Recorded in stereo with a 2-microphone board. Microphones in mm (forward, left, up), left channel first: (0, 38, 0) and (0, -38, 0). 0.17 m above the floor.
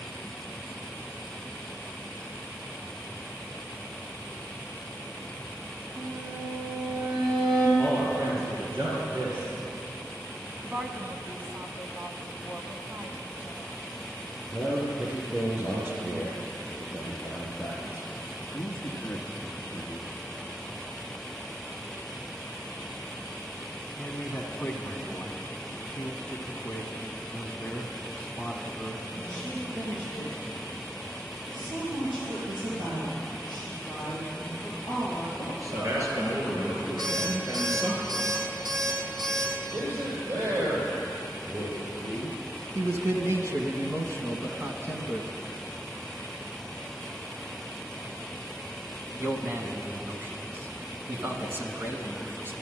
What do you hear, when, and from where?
6.0 s a violin: 50° right (ahead or behind), 2.5 m
7.8 s a man speaking: 50° right (ahead or behind), 3 m
10.6 s a woman speaking: 20° right (ahead or behind), 1.1 m
14.5 s a man speaking: 30° right (ahead or behind), 3.5 m
18.5 s a man speaking: 20° left (ahead or behind), 1.6 m
24.0 s a man speaking: 20° left (ahead or behind), 1.2 m
29.1 s a woman speaking: 70° right (ahead or behind), 4 m
35.4 s a man speaking: 45° right (ahead or behind), 4 m
37.0 s an alarm clock: 70° right (ahead or behind), 3 m
39.7 s a man speaking: 50° right (ahead or behind), 5.5 m
42.8 s a man speaking: 35° right (ahead or behind), 1.2 m
49.2 s a man speaking: 35° right (ahead or behind), 1.2 m